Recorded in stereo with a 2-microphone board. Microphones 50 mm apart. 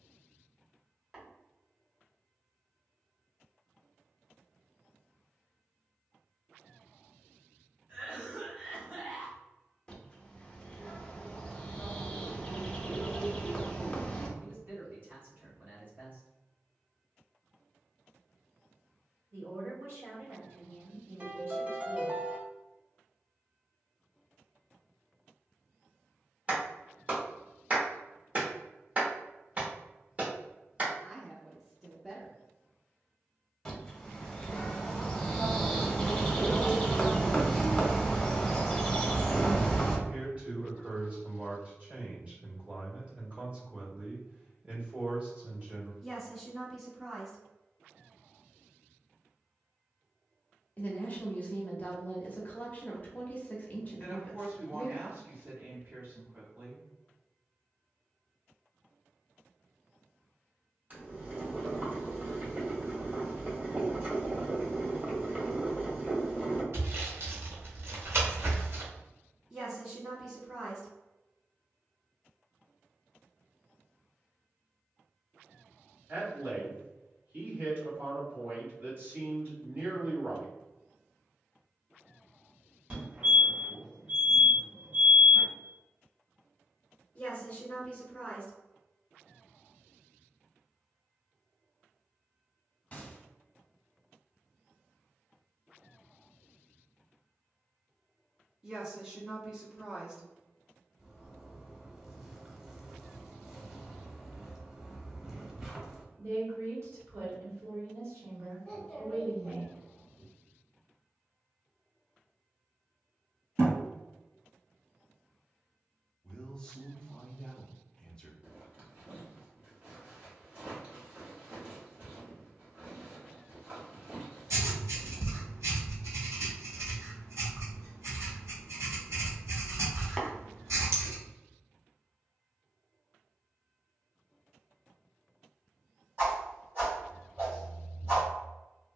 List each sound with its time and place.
1.1 s tapping: 20° right (ahead or behind), 1.7 m
7.9 s a cough: 30° right (ahead or behind), 1.2 m
9.9 s a bird: 15° left (ahead or behind), 0.6 m
14.4 s a man speaking: 45° right (ahead or behind), 1.5 m
19.3 s a woman speaking: 55° right (ahead or behind), 1.4 m
21.2 s a piano: 35° right (ahead or behind), 0.6 m
26.5 s a clap: 25° right (ahead or behind), 1.2 m
31.0 s a woman speaking: centre (ahead or behind), 0.6 m
33.6 s a bird: 10° left (ahead or behind), 0.8 m
40.1 s a man speaking: 30° right (ahead or behind), 1.5 m
46.0 s a woman speaking: 5° left (ahead or behind), 1.0 m
50.8 s a woman speaking: 30° left (ahead or behind), 0.8 m
53.9 s a woman speaking: 35° right (ahead or behind), 1.1 m
60.9 s boiling: 35° right (ahead or behind), 1.6 m
66.7 s sawing: 60° right (ahead or behind), 0.8 m
69.5 s a woman speaking: 15° right (ahead or behind), 2.0 m
76.1 s a man speaking: 45° right (ahead or behind), 2.0 m
82.9 s a fire alarm: 25° right (ahead or behind), 1.8 m
87.2 s a woman speaking: 20° left (ahead or behind), 0.9 m
92.9 s a gunshot: 30° left (ahead or behind), 0.7 m
98.6 s a woman speaking: 15° right (ahead or behind), 0.9 m
101.0 s a zipper: 10° right (ahead or behind), 1.0 m
106.2 s a woman speaking: 60° right (ahead or behind), 1.9 m
108.7 s a child speaking: 20° left (ahead or behind), 0.7 m
113.6 s a thud: 70° right (ahead or behind), 1.9 m
116.2 s a man speaking: 15° left (ahead or behind), 0.6 m
118.4 s a zipper: 30° right (ahead or behind), 1.2 m
124.5 s writing: 80° right, 1.0 m
130.2 s tapping: centre (ahead or behind), 0.6 m
136.2 s a whoosh: 50° right (ahead or behind), 1.6 m